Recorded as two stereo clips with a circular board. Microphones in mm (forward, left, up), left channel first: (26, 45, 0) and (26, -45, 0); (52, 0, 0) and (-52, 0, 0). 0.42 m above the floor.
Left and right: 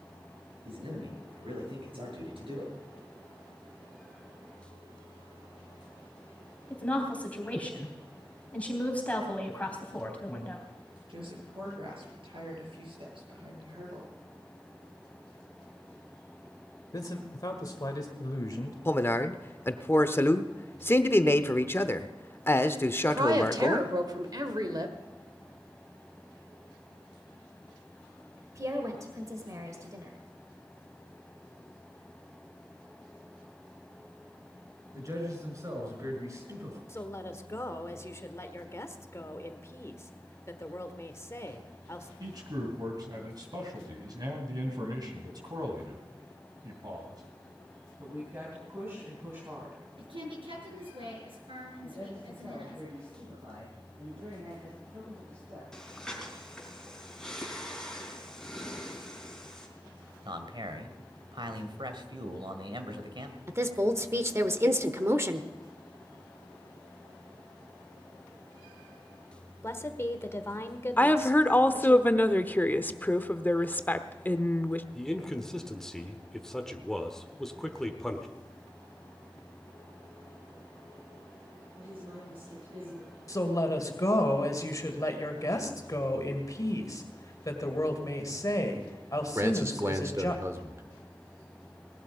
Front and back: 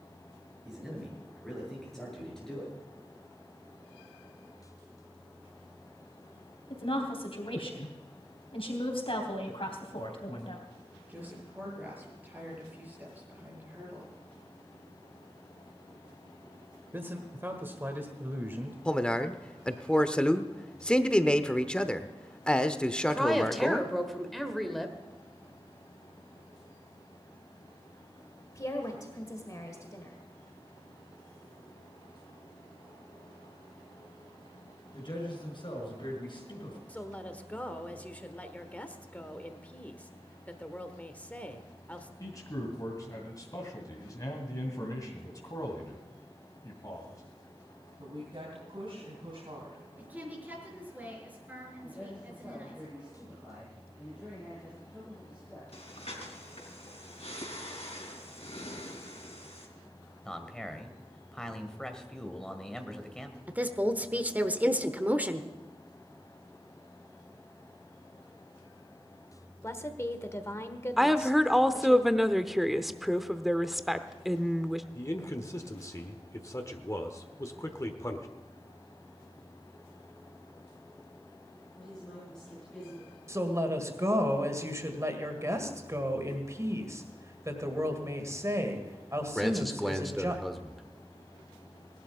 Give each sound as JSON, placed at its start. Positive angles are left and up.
{"t": 0.7, "sound": "a man speaking", "azimuth_deg": -95, "distance_m": 8.0}
{"t": 6.7, "sound": "a woman speaking", "azimuth_deg": 15, "distance_m": 3.5}
{"t": 11.1, "sound": "a woman speaking", "azimuth_deg": -105, "distance_m": 7.5}
{"t": 16.9, "sound": "a man speaking", "azimuth_deg": 120, "distance_m": 1.3}
{"t": 18.9, "sound": "a man speaking", "azimuth_deg": 70, "distance_m": 0.8}
{"t": 23.1, "sound": "a woman speaking", "azimuth_deg": -85, "distance_m": 1.7}
{"t": 28.6, "sound": "a woman speaking", "azimuth_deg": -50, "distance_m": 1.7}
{"t": 34.9, "sound": "a man speaking", "azimuth_deg": -40, "distance_m": 5.5}
{"t": 36.9, "sound": "a woman speaking", "azimuth_deg": 65, "distance_m": 1.3}
{"t": 42.2, "sound": "a man speaking", "azimuth_deg": -55, "distance_m": 2.5}
{"t": 48.0, "sound": "a woman speaking", "azimuth_deg": -150, "distance_m": 3.0}
{"t": 50.0, "sound": "a woman speaking", "azimuth_deg": -105, "distance_m": 6.0}
{"t": 51.8, "sound": "a man speaking", "azimuth_deg": -100, "distance_m": 9.0}
{"t": 55.7, "sound": "breathing", "azimuth_deg": 5, "distance_m": 3.5}
{"t": 60.2, "sound": "a man speaking", "azimuth_deg": -80, "distance_m": 1.7}
{"t": 63.5, "sound": "a woman speaking", "azimuth_deg": -120, "distance_m": 1.0}
{"t": 69.6, "sound": "a woman speaking", "azimuth_deg": 50, "distance_m": 1.2}
{"t": 71.0, "sound": "a woman speaking", "azimuth_deg": 95, "distance_m": 0.7}
{"t": 74.9, "sound": "a man speaking", "azimuth_deg": 10, "distance_m": 1.1}
{"t": 81.8, "sound": "a woman speaking", "azimuth_deg": -85, "distance_m": 7.5}
{"t": 83.3, "sound": "a woman speaking", "azimuth_deg": 125, "distance_m": 2.0}
{"t": 89.3, "sound": "a man speaking", "azimuth_deg": -90, "distance_m": 1.2}